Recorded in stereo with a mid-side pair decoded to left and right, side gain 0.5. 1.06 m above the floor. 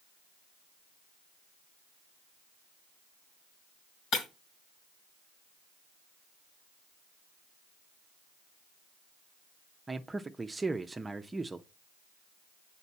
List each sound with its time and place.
4.1 s breaking glass: 70° left, 2.5 m
9.9 s a man speaking: 20° right, 0.6 m